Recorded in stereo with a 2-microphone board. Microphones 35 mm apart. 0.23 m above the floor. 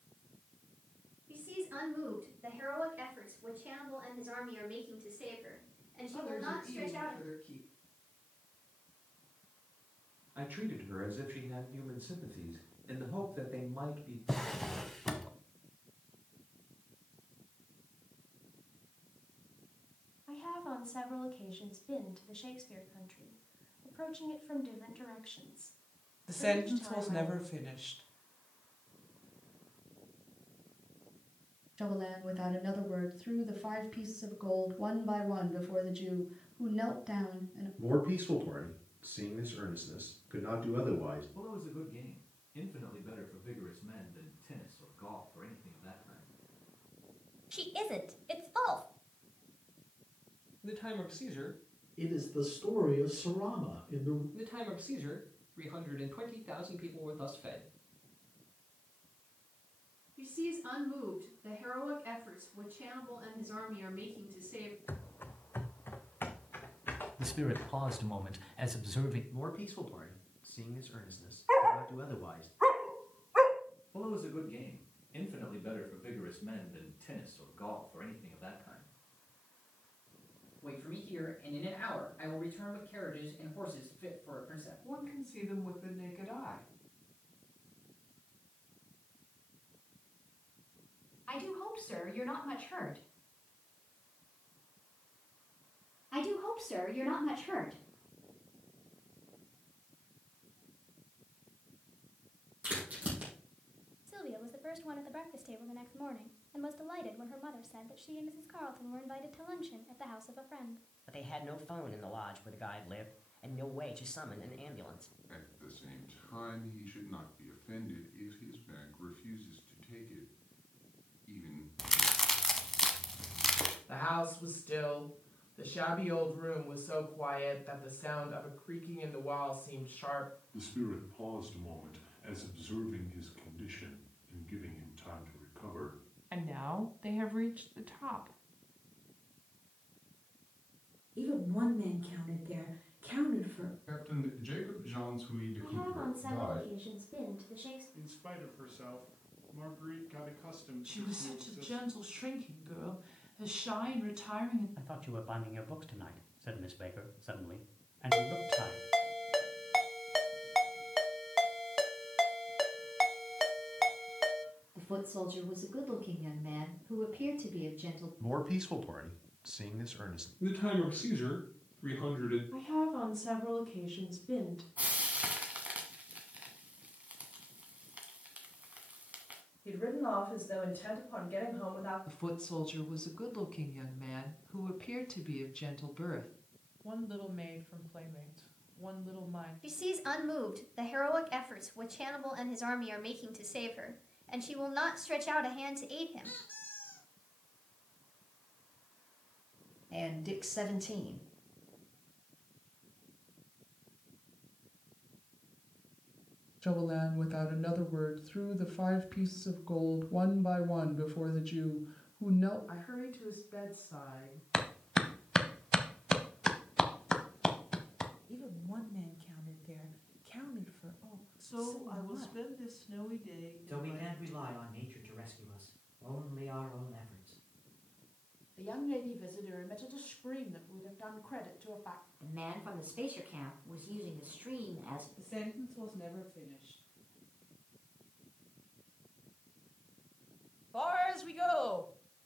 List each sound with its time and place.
1.3 s a woman speaking: 75° right (ahead or behind), 5 m; by 7.1 s centre (ahead or behind), 4.5 m
6.1 s a woman speaking: 30° left (ahead or behind), 1.7 m
10.3 s a man speaking: 60° right (ahead or behind), 3.5 m
14.3 s a drawer: 5° left (ahead or behind), 1.0 m
20.3 s a woman speaking: 20° left (ahead or behind), 1.9 m
26.3 s a woman speaking: centre (ahead or behind), 1.7 m
31.8 s a woman speaking: 20° right (ahead or behind), 2 m
37.8 s a man speaking: 70° right (ahead or behind), 3 m
41.4 s a man speaking: 50° left (ahead or behind), 2.5 m
47.5 s a woman speaking: 20° right (ahead or behind), 1.0 m
50.6 s a man speaking: 20° left (ahead or behind), 1.0 m
52.0 s a man speaking: 15° right (ahead or behind), 4 m
54.3 s a man speaking: 40° right (ahead or behind), 1.8 m
60.2 s a woman speaking: 70° right (ahead or behind), 5.5 m
64.9 s running footsteps: 65° left (ahead or behind), 0.5 m; by 68.0 s 80° left, 2 m
67.2 s a man speaking: 15° right (ahead or behind), 1.2 m
69.3 s a man speaking: 50° left (ahead or behind), 1.8 m
71.5 s a dog barking: 15° right (ahead or behind), 0.6 m
73.9 s a man speaking: 40° left (ahead or behind), 4.5 m
80.6 s a man speaking: 60° left (ahead or behind), 5 m
84.8 s a woman speaking: 10° left (ahead or behind), 6 m
91.3 s a woman speaking: 40° left (ahead or behind), 2.5 m
96.1 s a woman speaking: 10° left (ahead or behind), 5.5 m
102.6 s a crack: 40° right (ahead or behind), 4.5 m
104.1 s a woman speaking: 15° right (ahead or behind), 1.1 m
111.1 s a man speaking: 20° left (ahead or behind), 1.1 m
115.3 s a man speaking: 40° left (ahead or behind), 2.5 m
121.8 s a crack: 5° left (ahead or behind), 1.1 m
123.9 s a woman speaking: 55° left (ahead or behind), 2.5 m
130.5 s a man speaking: 30° right (ahead or behind), 5 m
136.3 s a woman speaking: 45° right (ahead or behind), 1.3 m
141.2 s a woman speaking: 65° right (ahead or behind), 3.5 m
143.9 s a man speaking: 5° left (ahead or behind), 6.5 m
145.6 s a woman speaking: 45° right (ahead or behind), 3.5 m
147.9 s a man speaking: 30° right (ahead or behind), 3.5 m
150.8 s a woman speaking: 25° right (ahead or behind), 2.5 m
154.8 s a man speaking: 25° right (ahead or behind), 1.4 m
158.1 s a ringtone: centre (ahead or behind), 0.8 m
164.8 s a woman speaking: 60° right (ahead or behind), 4.5 m
168.2 s a man speaking: 20° right (ahead or behind), 1.1 m
170.4 s a man speaking: 50° left (ahead or behind), 4 m
172.5 s a woman speaking: 10° left (ahead or behind), 3.5 m
174.8 s frying: 45° right (ahead or behind), 1.7 m
179.7 s a woman speaking: 60° left (ahead or behind), 4.5 m
182.1 s a woman speaking: 25° left (ahead or behind), 1.7 m
186.8 s a woman speaking: 20° right (ahead or behind), 1.2 m
189.6 s a woman speaking: 15° right (ahead or behind), 1.1 m
196.2 s a squeak: 55° left (ahead or behind), 1.4 m
199.9 s a man speaking: 5° right (ahead or behind), 1.1 m
206.6 s a woman speaking: 10° left (ahead or behind), 1.0 m
212.7 s a woman speaking: 50° left (ahead or behind), 2 m
214.5 s a clap: 20° left (ahead or behind), 0.8 m
218.3 s a woman speaking: 5° right (ahead or behind), 1.1 m
221.4 s a woman speaking: 5° left (ahead or behind), 1.6 m
223.7 s a man speaking: 60° right (ahead or behind), 6 m
228.6 s a woman speaking: 40° left (ahead or behind), 1.9 m
232.2 s a woman speaking: 50° right (ahead or behind), 2.5 m
235.2 s a woman speaking: 15° left (ahead or behind), 5 m
240.7 s a woman speaking: 15° left (ahead or behind), 0.9 m